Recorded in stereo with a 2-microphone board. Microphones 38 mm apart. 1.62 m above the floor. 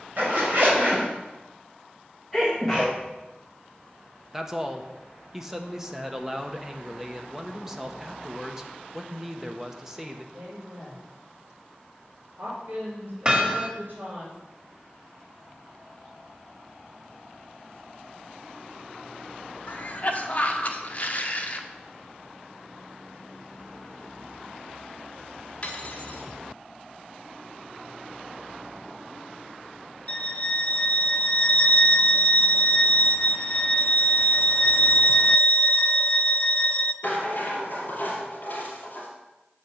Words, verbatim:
That's all, he suddenly said aloud angrily and wondered himself afterwards what need there was to say that. Hopkins, interrupt the chant.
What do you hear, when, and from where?
0.2 s a zipper: 45° right (ahead or behind), 5.5 m
2.3 s a sneeze: centre (ahead or behind), 1.7 m
4.3 s a man speaking: 10° right (ahead or behind), 1.0 m
10.3 s a woman speaking: 55° right (ahead or behind), 5 m
13.2 s hammering: 30° right (ahead or behind), 1.5 m
19.7 s a cough: 40° left (ahead or behind), 1.3 m
25.6 s cutlery clinking: 35° left (ahead or behind), 1.7 m
30.1 s a violin: 35° left (ahead or behind), 0.5 m
37.0 s a rattle: 60° left (ahead or behind), 3 m